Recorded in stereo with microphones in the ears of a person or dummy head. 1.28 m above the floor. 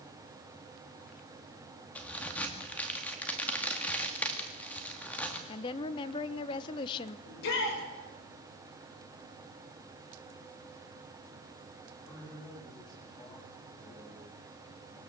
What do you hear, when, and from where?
1.9 s a crack: 5° left (ahead or behind), 2 m
5.5 s a woman speaking: 30° left (ahead or behind), 1.1 m
7.3 s a shout: 75° left (ahead or behind), 6 m
12.0 s a man speaking: 20° left (ahead or behind), 8 m